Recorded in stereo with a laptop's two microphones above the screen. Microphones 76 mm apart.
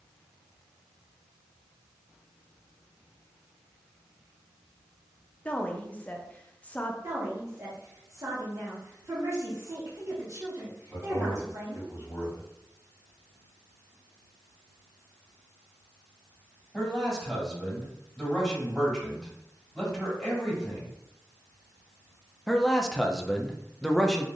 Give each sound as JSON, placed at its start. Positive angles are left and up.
{"t": 5.5, "sound": "a woman speaking", "side_deg": 20, "distance_m": 0.7}
{"t": 7.0, "sound": "a woman speaking", "side_deg": -40, "distance_m": 1.2}
{"t": 10.9, "sound": "a man speaking", "side_deg": -35, "distance_m": 1.6}
{"t": 16.7, "sound": "a man speaking", "side_deg": 5, "distance_m": 1.7}
{"t": 22.5, "sound": "a man speaking", "side_deg": 5, "distance_m": 0.5}